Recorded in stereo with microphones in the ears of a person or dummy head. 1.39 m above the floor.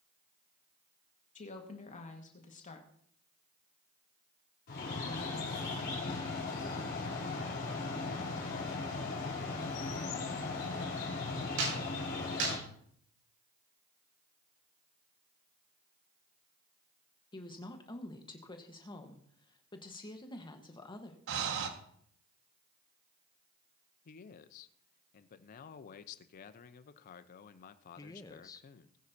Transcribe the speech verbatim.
She opened her eyes with a start. He was not only to quit his home, but to see it in the hands of others. He is, and but now awaits the gathering of a cargo in my father's He is. barracoon.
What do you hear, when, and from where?
1.4 s a woman speaking: 35° left (ahead or behind), 1.7 m
4.7 s a bird: 55° left (ahead or behind), 3.5 m
11.6 s a clap: 90° right, 7.5 m
17.3 s a woman speaking: 20° left (ahead or behind), 1.3 m
21.3 s breathing: 70° right (ahead or behind), 1.6 m
24.1 s a man speaking: 50° left (ahead or behind), 0.7 m
28.0 s a man speaking: 20° left (ahead or behind), 0.8 m